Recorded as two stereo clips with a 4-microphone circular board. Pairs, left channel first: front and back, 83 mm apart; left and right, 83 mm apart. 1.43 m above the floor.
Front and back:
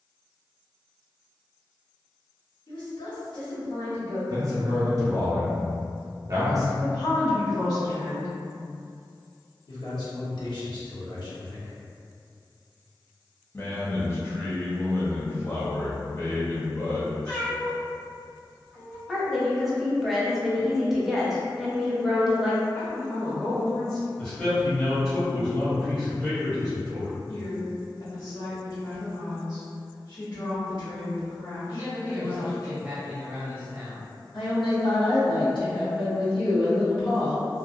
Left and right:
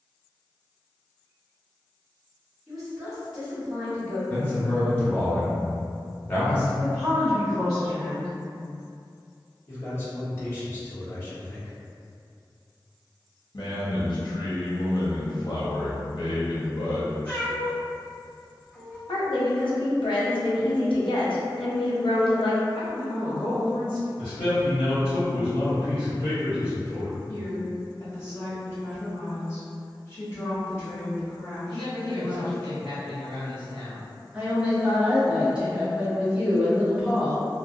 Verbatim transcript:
He was thus disinclined to go thence and rode to Balwyn. Ask for pardon, cross Jack. You've got some audacious to it, I should think. Man is tree, woman in flower, babe in bud. Partly because Greenbread has been easy to get, and we have grown to like alcoholic Hogwarts. The step he now took was not a piece of patriotism, Toad. Here, at the sight which met her eyes, she dropped the tray with a crash. Never hear of such a thing happening around us now. I only thought I'd like to have been with you and little Paul.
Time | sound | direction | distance
2.7 | a woman speaking | 10° right | 1.3 m
4.3 | a man speaking | 150° left | 0.6 m
6.8 | a woman speaking | 5° right | 1.3 m
9.7 | a man speaking | 30° left | 1.0 m
13.5 | a man speaking | 60° left | 0.8 m
17.2 | a cat meowing | 35° left | 1.1 m
19.1 | a woman speaking | 95° left | 0.7 m
22.8 | a woman speaking | 65° left | 0.8 m
24.2 | a man speaking | 75° left | 0.8 m
27.3 | a woman speaking | 30° left | 1.4 m
31.7 | a man speaking | 110° right | 0.9 m
34.3 | a woman speaking | 15° right | 1.1 m